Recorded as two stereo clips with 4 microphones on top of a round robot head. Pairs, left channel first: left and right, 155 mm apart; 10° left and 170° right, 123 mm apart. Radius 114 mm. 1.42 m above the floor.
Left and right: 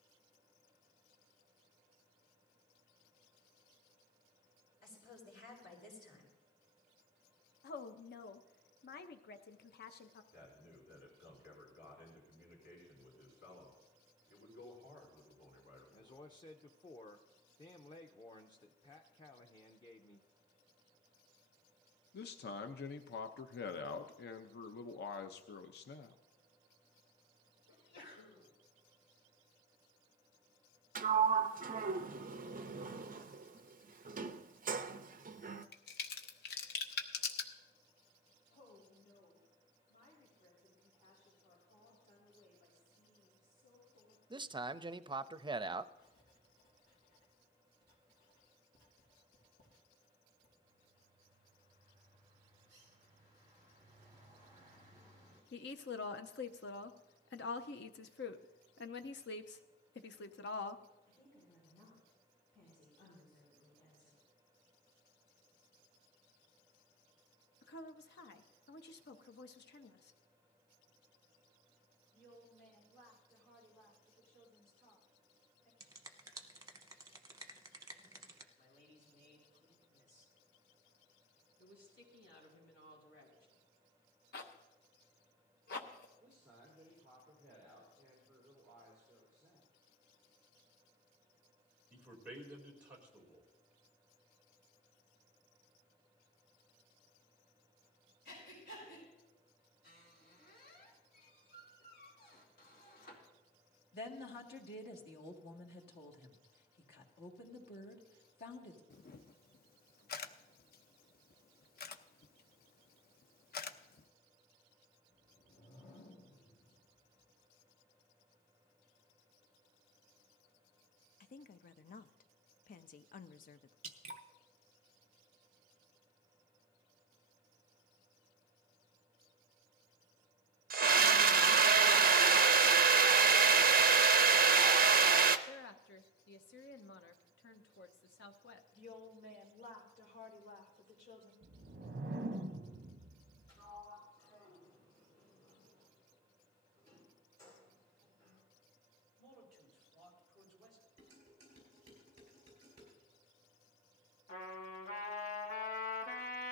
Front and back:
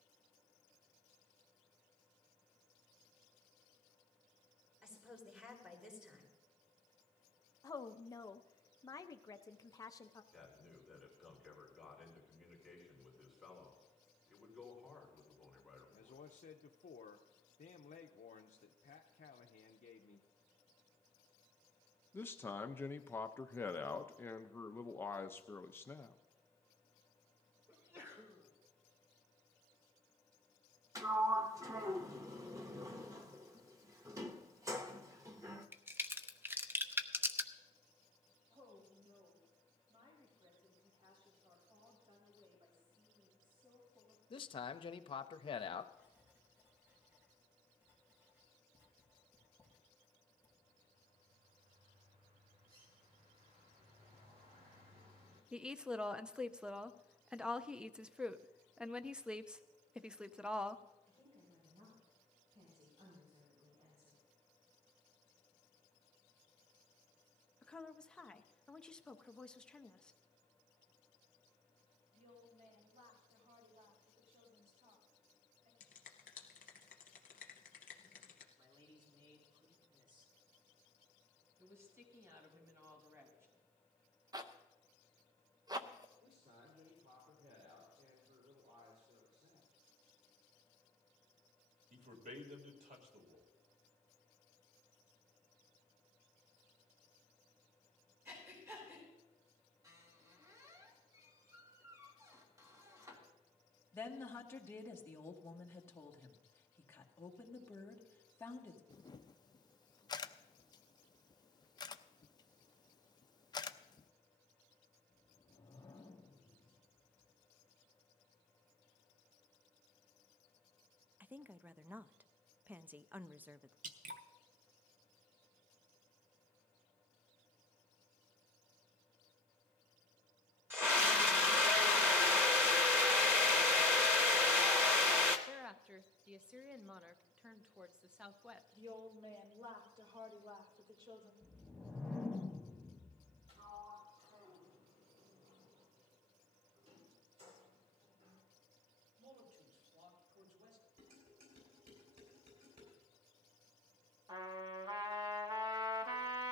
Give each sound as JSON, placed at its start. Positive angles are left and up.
{"t": 4.8, "sound": "a woman speaking", "azimuth_deg": 105, "distance_m": 4.0}
{"t": 7.6, "sound": "a woman speaking", "azimuth_deg": 70, "distance_m": 0.6}
{"t": 10.3, "sound": "a man speaking", "azimuth_deg": 100, "distance_m": 3.5}
{"t": 15.9, "sound": "a man speaking", "azimuth_deg": 30, "distance_m": 0.6}
{"t": 22.1, "sound": "a man speaking", "azimuth_deg": 80, "distance_m": 0.6}
{"t": 27.7, "sound": "a sneeze", "azimuth_deg": 120, "distance_m": 4.5}
{"t": 30.9, "sound": "a sliding door", "azimuth_deg": -110, "distance_m": 0.6}
{"t": 35.7, "sound": "a crack", "azimuth_deg": 115, "distance_m": 0.7}
{"t": 38.5, "sound": "a woman speaking", "azimuth_deg": 145, "distance_m": 4.5}
{"t": 44.3, "sound": "a man speaking", "azimuth_deg": -35, "distance_m": 0.5}
{"t": 45.9, "sound": "writing", "azimuth_deg": 115, "distance_m": 4.0}
{"t": 50.6, "sound": "a bird", "azimuth_deg": -150, "distance_m": 4.0}
{"t": 55.5, "sound": "a woman speaking", "azimuth_deg": 105, "distance_m": 0.5}
{"t": 61.1, "sound": "a woman speaking", "azimuth_deg": 155, "distance_m": 5.5}
{"t": 67.6, "sound": "a woman speaking", "azimuth_deg": 90, "distance_m": 0.9}
{"t": 72.1, "sound": "a woman speaking", "azimuth_deg": 175, "distance_m": 3.5}
{"t": 75.8, "sound": "a finger snap", "azimuth_deg": -25, "distance_m": 0.7}
{"t": 78.6, "sound": "a man speaking", "azimuth_deg": 140, "distance_m": 6.5}
{"t": 81.6, "sound": "a woman speaking", "azimuth_deg": 120, "distance_m": 5.0}
{"t": 84.3, "sound": "a zipper", "azimuth_deg": 130, "distance_m": 0.8}
{"t": 86.2, "sound": "a man speaking", "azimuth_deg": -170, "distance_m": 3.5}
{"t": 91.9, "sound": "a man speaking", "azimuth_deg": -170, "distance_m": 2.5}
{"t": 98.2, "sound": "breathing", "azimuth_deg": 120, "distance_m": 8.0}
{"t": 99.8, "sound": "a squeak", "azimuth_deg": 125, "distance_m": 2.5}
{"t": 103.9, "sound": "a woman speaking", "azimuth_deg": 80, "distance_m": 1.9}
{"t": 108.9, "sound": "a camera shutter", "azimuth_deg": 65, "distance_m": 0.7}
{"t": 115.1, "sound": "a whoosh", "azimuth_deg": 75, "distance_m": 2.0}
{"t": 121.2, "sound": "a woman speaking", "azimuth_deg": 110, "distance_m": 0.5}
{"t": 123.8, "sound": "dripping", "azimuth_deg": -145, "distance_m": 0.5}
{"t": 130.7, "sound": "a scream", "azimuth_deg": -100, "distance_m": 0.6}
{"t": 135.5, "sound": "a woman speaking", "azimuth_deg": 105, "distance_m": 0.8}
{"t": 138.7, "sound": "a woman speaking", "azimuth_deg": 140, "distance_m": 4.5}
{"t": 141.4, "sound": "a whoosh", "azimuth_deg": -85, "distance_m": 0.7}
{"t": 143.5, "sound": "a sliding door", "azimuth_deg": 160, "distance_m": 4.0}
{"t": 149.2, "sound": "a man speaking", "azimuth_deg": 180, "distance_m": 5.0}
{"t": 151.0, "sound": "dishes clattering", "azimuth_deg": -145, "distance_m": 4.5}
{"t": 154.3, "sound": "a trumpet", "azimuth_deg": 135, "distance_m": 1.4}